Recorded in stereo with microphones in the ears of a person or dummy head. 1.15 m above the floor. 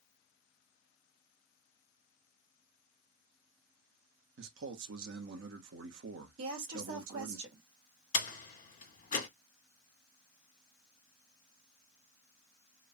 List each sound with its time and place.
4.4 s a man speaking: 60° right (ahead or behind), 1.0 m
6.4 s a woman speaking: 70° right (ahead or behind), 1.3 m
8.1 s a door slam: 40° left (ahead or behind), 1.6 m